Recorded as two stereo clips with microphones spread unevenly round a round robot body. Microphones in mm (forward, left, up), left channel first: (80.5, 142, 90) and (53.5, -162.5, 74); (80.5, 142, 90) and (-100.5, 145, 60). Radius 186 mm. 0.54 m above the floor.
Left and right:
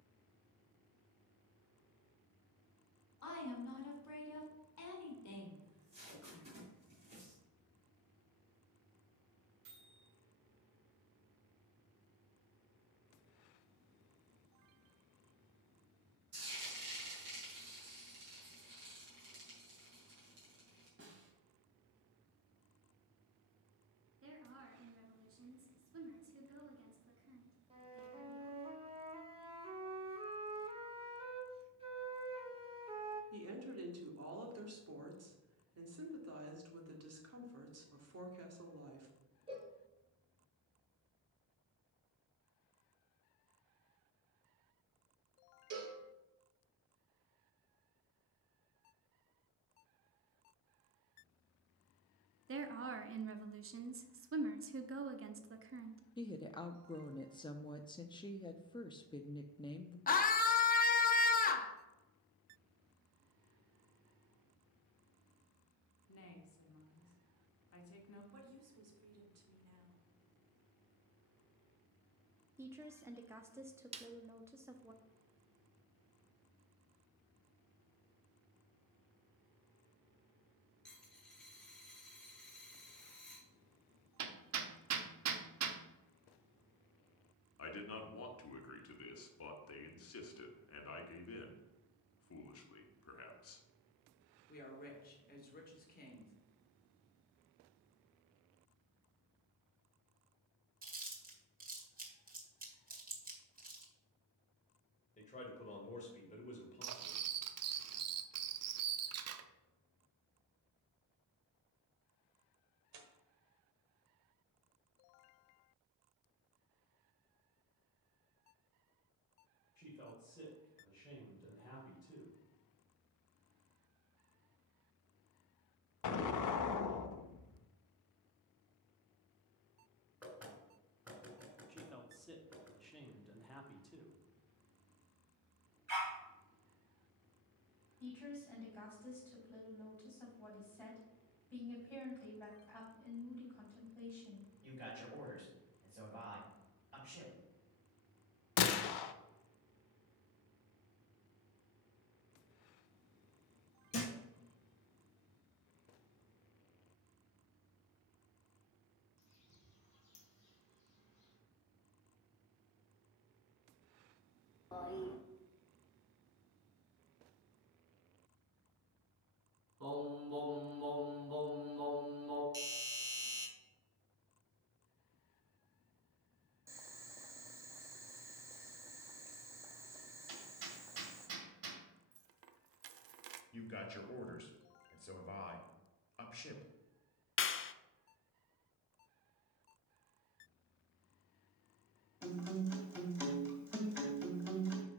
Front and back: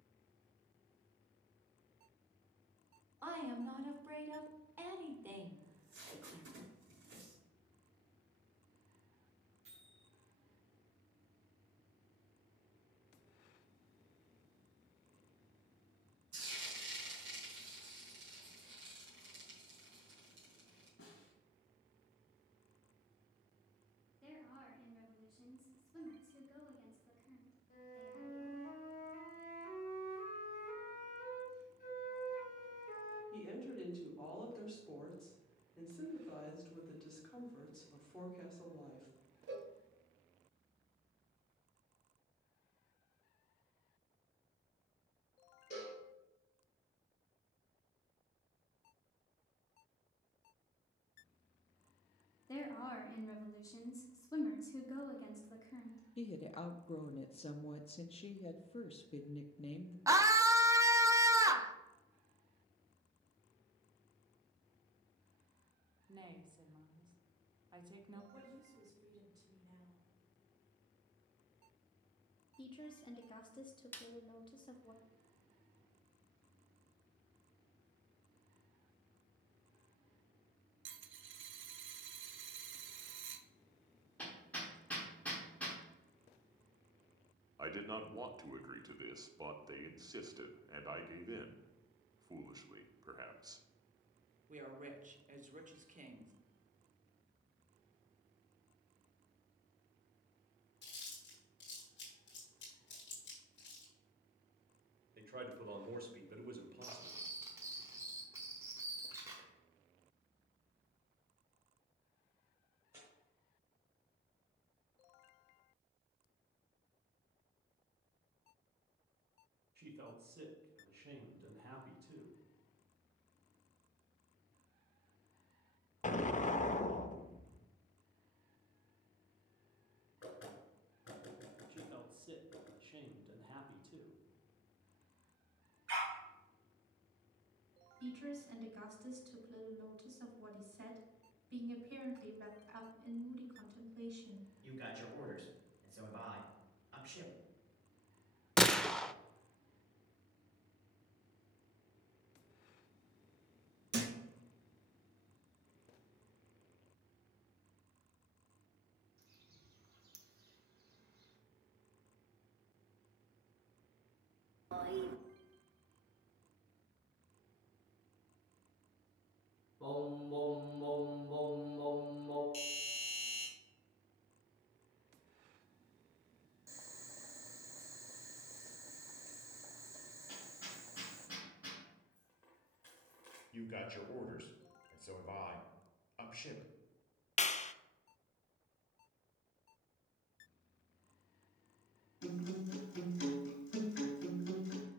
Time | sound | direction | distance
3.2 | a woman speaking | 110° left | 1.8 m
5.6 | tape being pulled | 165° right | 4 m
9.7 | a microwave | 125° right | 2.5 m
16.3 | frying | 155° right | 3 m
21.0 | a snare drum | 45° right | 2 m
24.2 | a woman speaking | 100° right | 1.5 m
27.7 | a flute | 35° right | 1.7 m
33.3 | a woman speaking | 95° right | 1.9 m
39.5 | a cowbell | 170° right | 1.2 m
45.7 | a cowbell | 70° right | 2.5 m
52.5 | a woman speaking | 75° right | 0.9 m
56.2 | a woman speaking | 25° left | 0.6 m
60.1 | a scream | 130° left | 0.7 m
66.1 | a woman speaking | 125° left | 1.5 m
68.3 | a woman speaking | 115° right | 1.9 m
72.6 | a woman speaking | 35° right | 0.8 m
73.9 | a snare drum | 85° right | 0.8 m
80.8 | a dropped coin | 170° left | 0.5 m
84.2 | hammering | 90° right | 1.0 m
87.6 | a man speaking | 120° left | 1.3 m
94.5 | a woman speaking | 145° left | 1.7 m
100.8 | chewing | 35° right | 2 m
105.2 | a man speaking | 155° left | 2.0 m
106.8 | cutlery clinking | 115° right | 0.7 m
112.9 | tearing paper | 100° right | 1.4 m
119.8 | a man speaking | 165° left | 2 m
126.0 | an explosion | 55° left | 0.7 m
130.2 | knocking | 10° right | 3 m
131.7 | a man speaking | straight behind | 1.3 m
135.9 | a dog barking | 165° right | 4 m
138.0 | a woman speaking | 170° left | 3.5 m
144.6 | a man speaking | 160° right | 4 m
148.6 | a gunshot | 85° left | 0.6 m
153.9 | a thud | 155° left | 2 m
159.2 | a bird | 155° left | 1.4 m
164.7 | a toilet flushing | 165° left | 0.6 m
169.8 | singing | 85° right | 4 m
172.5 | a doorbell | 35° right | 1.9 m
176.7 | boiling | 160° right | 1.2 m
180.3 | hammering | 100° right | 1.9 m
182.1 | a dropped coin | 85° right | 0.7 m
183.5 | a man speaking | 35° left | 1.5 m
187.4 | a clap | 50° left | 0.6 m
192.2 | a guitar | 15° right | 2.5 m